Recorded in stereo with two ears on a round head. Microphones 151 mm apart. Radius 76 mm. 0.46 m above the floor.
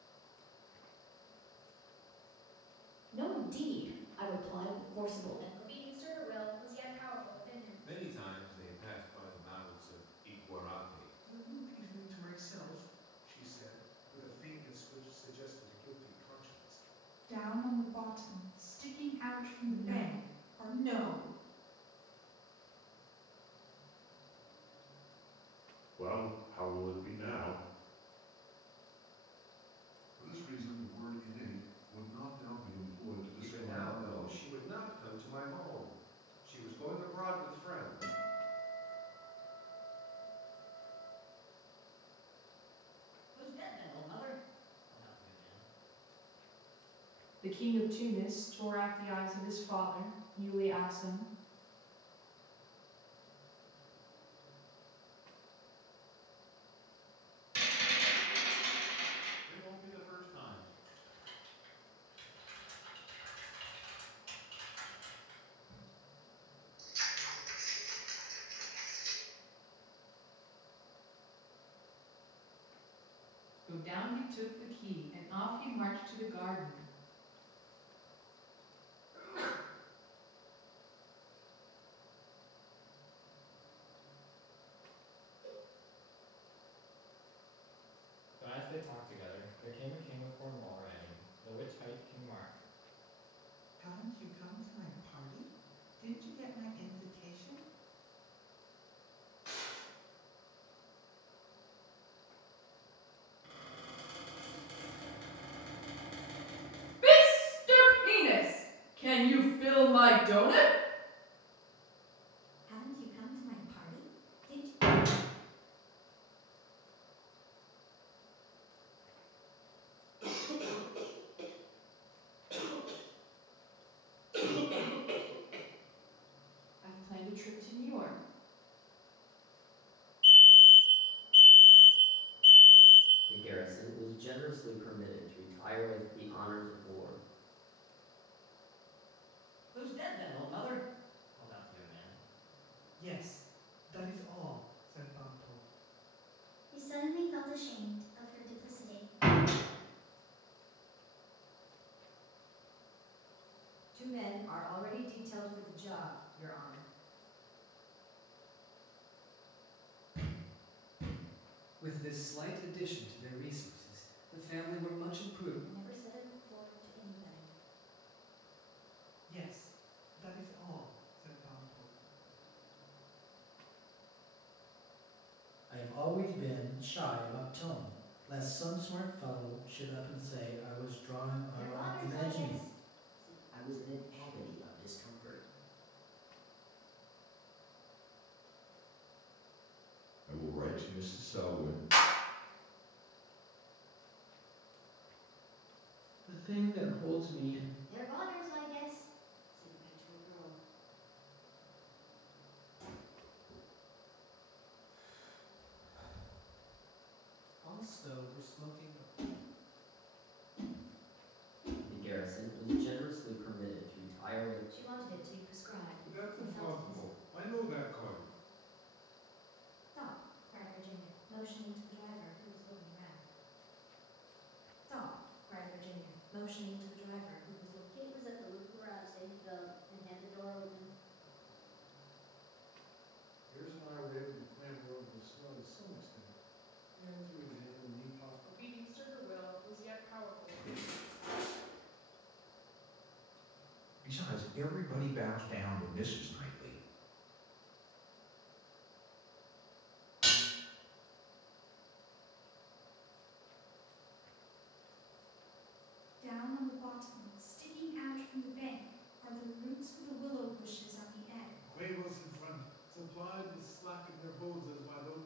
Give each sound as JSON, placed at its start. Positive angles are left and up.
{"t": 3.1, "sound": "a woman speaking", "side_deg": -10, "distance_m": 1.6}
{"t": 5.5, "sound": "a woman speaking", "side_deg": -30, "distance_m": 1.3}
{"t": 7.8, "sound": "a man speaking", "side_deg": 5, "distance_m": 1.0}
{"t": 11.3, "sound": "a man speaking", "side_deg": 5, "distance_m": 1.1}
{"t": 17.3, "sound": "a woman speaking", "side_deg": -15, "distance_m": 1.8}
{"t": 19.7, "sound": "a woman speaking", "side_deg": -30, "distance_m": 0.8}
{"t": 26.0, "sound": "a man speaking", "side_deg": 40, "distance_m": 1.1}
{"t": 30.2, "sound": "a man speaking", "side_deg": -35, "distance_m": 1.9}
{"t": 33.4, "sound": "a man speaking", "side_deg": -5, "distance_m": 1.8}
{"t": 38.0, "sound": "a guitar", "side_deg": 25, "distance_m": 0.6}
{"t": 43.4, "sound": "a man speaking", "side_deg": -15, "distance_m": 1.8}
{"t": 47.4, "sound": "a woman speaking", "side_deg": -40, "distance_m": 1.7}
{"t": 57.5, "sound": "a rattle", "side_deg": -15, "distance_m": 1.9}
{"t": 59.5, "sound": "a man speaking", "side_deg": -30, "distance_m": 1.5}
{"t": 60.9, "sound": "typing on a keyboard", "side_deg": -40, "distance_m": 1.5}
{"t": 66.8, "sound": "scissors", "side_deg": -65, "distance_m": 0.7}
{"t": 73.7, "sound": "a woman speaking", "side_deg": -45, "distance_m": 1.9}
{"t": 79.1, "sound": "a sneeze", "side_deg": -10, "distance_m": 0.7}
{"t": 85.4, "sound": "a cowbell", "side_deg": -65, "distance_m": 0.8}
{"t": 88.4, "sound": "a man speaking", "side_deg": 45, "distance_m": 1.1}
{"t": 93.8, "sound": "a woman speaking", "side_deg": -35, "distance_m": 1.5}
{"t": 99.5, "sound": "a gunshot", "side_deg": 40, "distance_m": 1.6}
{"t": 103.4, "sound": "a squeak", "side_deg": -30, "distance_m": 0.8}
{"t": 107.0, "sound": "a shout", "side_deg": 20, "distance_m": 1.4}
{"t": 112.7, "sound": "a woman speaking", "side_deg": 10, "distance_m": 0.9}
{"t": 114.8, "sound": "a door slam", "side_deg": -30, "distance_m": 0.7}
{"t": 120.2, "sound": "a cough", "side_deg": -45, "distance_m": 1.4}
{"t": 126.8, "sound": "a woman speaking", "side_deg": 10, "distance_m": 1.1}
{"t": 130.2, "sound": "a fire alarm", "side_deg": -25, "distance_m": 1.8}
{"t": 133.3, "sound": "a man speaking", "side_deg": -15, "distance_m": 1.0}
{"t": 139.7, "sound": "a man speaking", "side_deg": -30, "distance_m": 1.4}
{"t": 143.0, "sound": "a man speaking", "side_deg": -30, "distance_m": 1.8}
{"t": 146.7, "sound": "a woman speaking", "side_deg": 15, "distance_m": 1.6}
{"t": 149.2, "sound": "a door slam", "side_deg": 10, "distance_m": 1.7}
{"t": 153.9, "sound": "a woman speaking", "side_deg": 5, "distance_m": 1.9}
{"t": 160.2, "sound": "a thud", "side_deg": -65, "distance_m": 0.7}
{"t": 161.8, "sound": "a man speaking", "side_deg": 30, "distance_m": 0.8}
{"t": 165.6, "sound": "a woman speaking", "side_deg": -30, "distance_m": 0.8}
{"t": 169.3, "sound": "a man speaking", "side_deg": 0, "distance_m": 1.9}
{"t": 175.7, "sound": "a man speaking", "side_deg": 10, "distance_m": 0.9}
{"t": 181.5, "sound": "a woman speaking", "side_deg": 15, "distance_m": 1.1}
{"t": 183.5, "sound": "a man speaking", "side_deg": -10, "distance_m": 1.9}
{"t": 190.3, "sound": "a man speaking", "side_deg": 50, "distance_m": 1.2}
{"t": 191.9, "sound": "a clap", "side_deg": 45, "distance_m": 0.9}
{"t": 196.3, "sound": "a woman speaking", "side_deg": -15, "distance_m": 0.7}
{"t": 197.9, "sound": "a woman speaking", "side_deg": 35, "distance_m": 1.1}
{"t": 202.8, "sound": "breathing", "side_deg": 5, "distance_m": 0.7}
{"t": 207.6, "sound": "a man speaking", "side_deg": -40, "distance_m": 1.5}
{"t": 209.2, "sound": "a whoosh", "side_deg": 35, "distance_m": 0.7}
{"t": 211.9, "sound": "a man speaking", "side_deg": 20, "distance_m": 0.8}
{"t": 214.7, "sound": "a woman speaking", "side_deg": -35, "distance_m": 1.4}
{"t": 216.1, "sound": "a man speaking", "side_deg": 50, "distance_m": 1.2}
{"t": 219.9, "sound": "a woman speaking", "side_deg": 50, "distance_m": 1.3}
{"t": 224.9, "sound": "a woman speaking", "side_deg": 15, "distance_m": 1.3}
{"t": 227.9, "sound": "a woman speaking", "side_deg": -15, "distance_m": 0.7}
{"t": 233.5, "sound": "a man speaking", "side_deg": -30, "distance_m": 1.6}
{"t": 238.4, "sound": "a woman speaking", "side_deg": 15, "distance_m": 1.1}
{"t": 240.5, "sound": "a splash", "side_deg": 55, "distance_m": 0.6}
{"t": 244.0, "sound": "a man speaking", "side_deg": -25, "distance_m": 1.1}
{"t": 250.2, "sound": "dishes clattering", "side_deg": 0, "distance_m": 0.9}
{"t": 256.2, "sound": "a woman speaking", "side_deg": 45, "distance_m": 1.4}
{"t": 261.6, "sound": "a man speaking", "side_deg": 35, "distance_m": 0.9}